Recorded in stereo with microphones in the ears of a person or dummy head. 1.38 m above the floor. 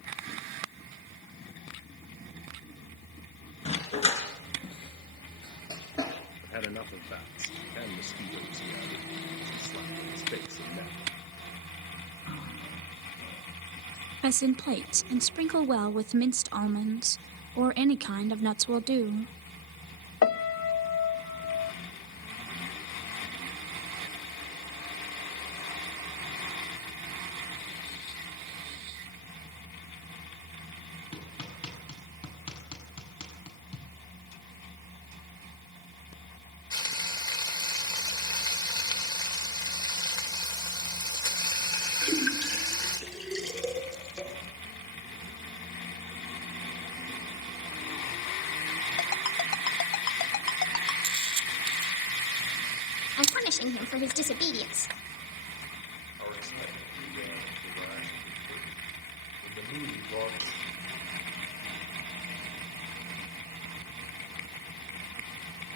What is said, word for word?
Had enough of bats and mosquitoes, he added, slapping his face and neck. Press in plates and sprinkle well with minced almonds, or any kind of nuts will do. I'm punishing him for his disobedience. Our expected began to rise with the moody brought.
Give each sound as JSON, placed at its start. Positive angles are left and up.
{"t": 3.6, "sound": "a dog barking", "side_deg": 40, "distance_m": 4.0}
{"t": 6.4, "sound": "a man speaking", "side_deg": 55, "distance_m": 0.8}
{"t": 12.3, "sound": "a running tap", "side_deg": 55, "distance_m": 9.5}
{"t": 14.2, "sound": "a woman speaking", "side_deg": -70, "distance_m": 0.5}
{"t": 20.2, "sound": "a piano", "side_deg": 75, "distance_m": 0.6}
{"t": 31.1, "sound": "hammering", "side_deg": 30, "distance_m": 8.0}
{"t": 36.7, "sound": "frying", "side_deg": 25, "distance_m": 2.0}
{"t": 42.0, "sound": "a splash", "side_deg": 10, "distance_m": 5.0}
{"t": 49.0, "sound": "a ringtone", "side_deg": 70, "distance_m": 1.2}
{"t": 51.0, "sound": "a camera shutter", "side_deg": -20, "distance_m": 0.7}
{"t": 53.2, "sound": "a woman speaking", "side_deg": 70, "distance_m": 1.5}
{"t": 56.2, "sound": "a man speaking", "side_deg": 85, "distance_m": 4.5}
{"t": 60.4, "sound": "a snare drum", "side_deg": -20, "distance_m": 8.5}